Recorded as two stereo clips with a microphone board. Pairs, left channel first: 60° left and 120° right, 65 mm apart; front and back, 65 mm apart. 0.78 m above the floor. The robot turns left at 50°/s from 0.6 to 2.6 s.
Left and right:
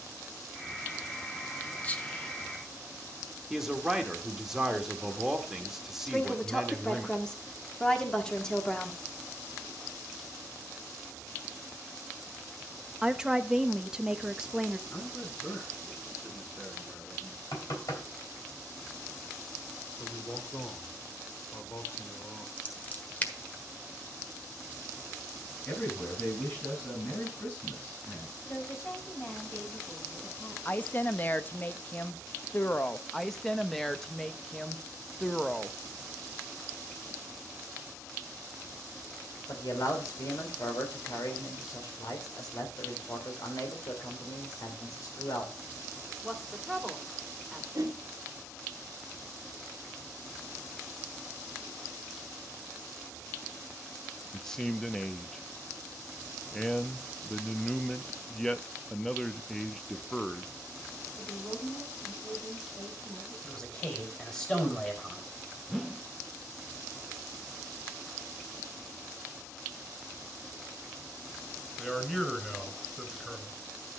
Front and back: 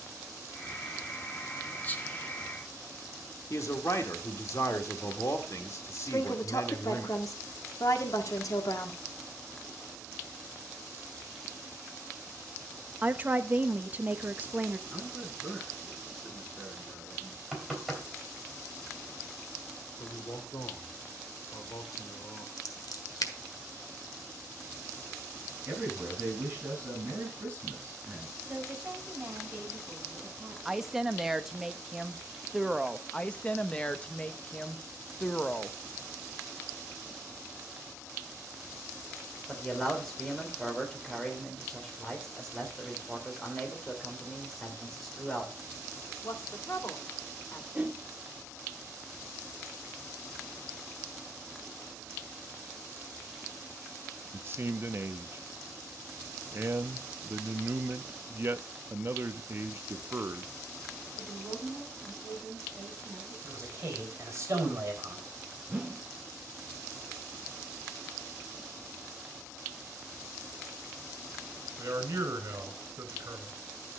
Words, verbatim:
He is a writer who desires, above all things, to see Sprinkle what the top with breadcrumbs, fried in butter until brown. I've tried vainly to make her explain her. Everywhere they wished us a Merry Christmas. So the shaggy man gave before you a cat. I sent him there to make him thorough. I sent him there to make him thorough. But he allowed his vehement fervor to carry him into such flights as left the reporters unable to accompany his sentences throughout. What's the trouble? asked Ed. It seemed an age, and the denouement yet another age deferred. The bewilderment in Abram's face mounted. It was a cave, and a stone lay upon it. They are nearer now, said the colonel.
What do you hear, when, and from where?
1.8 s whispering: 25° left, 1.1 m; by 2.3 s straight ahead, 1.1 m
3.5 s a man speaking: 35° right, 1.7 m
6.1 s a woman speaking: 15° right, 1.7 m
13.0 s a woman speaking: 170° left, 0.7 m
14.9 s a man speaking: 95° left, 8 m
17.5 s knocking: 90° left, 3.5 m
19.9 s a man speaking: 10° left, 2 m
22.6 s scissors: 5° right, 1.4 m
25.6 s a man speaking: 125° left, 7 m
28.5 s a woman speaking: 115° left, 4.5 m
30.6 s a woman speaking: 100° left, 0.6 m
33.1 s a woman speaking: 10° right, 0.6 m
39.5 s a man speaking: 80° left, 3 m
46.2 s a woman speaking: 30° right, 2 m
47.8 s a whoosh: 115° right, 1.9 m
54.3 s a man speaking: 140° left, 0.6 m
61.2 s a woman speaking: 85° left, 5 m
63.4 s a man speaking: 135° left, 4 m
65.7 s a whoosh: 140° left, 0.7 m
71.8 s a man speaking: 145° left, 3.5 m